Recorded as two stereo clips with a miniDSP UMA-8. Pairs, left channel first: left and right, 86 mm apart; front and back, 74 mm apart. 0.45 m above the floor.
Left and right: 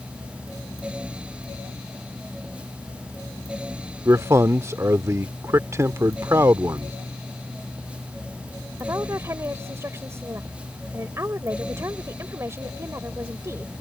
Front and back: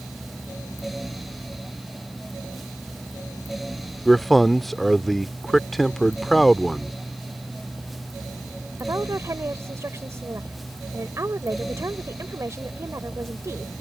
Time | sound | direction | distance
4.0 | a man speaking | 85° right | ?
8.8 | a woman speaking | 140° right | ?